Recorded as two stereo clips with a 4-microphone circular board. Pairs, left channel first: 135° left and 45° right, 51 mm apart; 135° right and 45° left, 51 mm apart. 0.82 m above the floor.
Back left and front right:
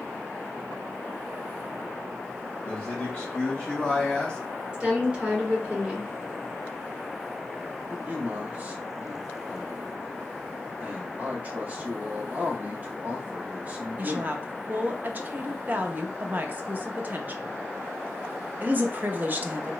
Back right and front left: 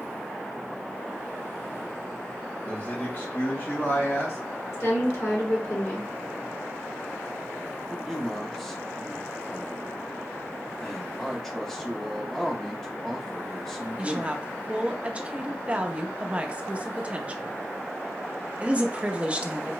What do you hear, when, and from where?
2.7 s a man speaking: 155° right, 1.4 m
4.7 s a woman speaking: 115° right, 2.5 m
7.9 s a man speaking: 55° right, 1.0 m
14.0 s a woman speaking: 5° right, 0.5 m
18.6 s a woman speaking: 5° right, 0.6 m